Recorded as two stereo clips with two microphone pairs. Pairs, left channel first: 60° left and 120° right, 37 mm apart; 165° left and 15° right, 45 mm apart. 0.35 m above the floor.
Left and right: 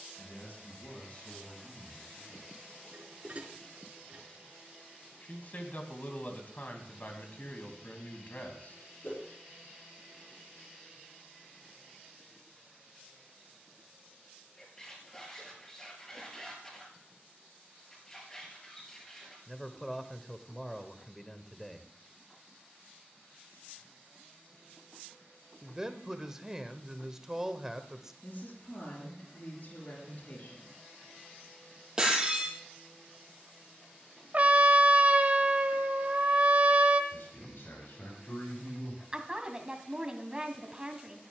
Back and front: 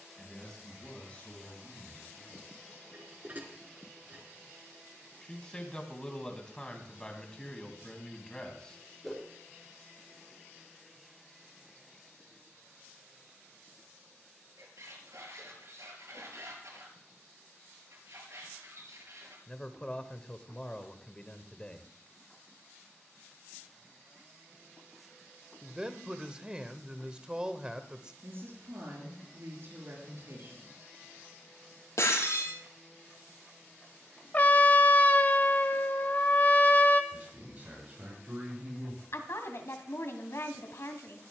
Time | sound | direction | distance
0.2 | a man speaking | 80° left | 3 m
2.9 | dishes clattering | 65° right | 3 m
5.2 | a man speaking | 95° left | 2.5 m
9.0 | a whoosh | 80° left | 7 m
14.6 | a squeak | 15° right | 5 m
19.5 | a man speaking | 140° left | 1.2 m
25.6 | a man speaking | 60° right | 1.2 m
28.2 | a woman speaking | 20° left | 5.5 m
32.0 | breaking glass | 165° left | 5.5 m
34.3 | a trumpet | 155° right | 1.0 m
37.1 | a man speaking | 45° left | 7.5 m
39.1 | a woman speaking | 175° left | 2 m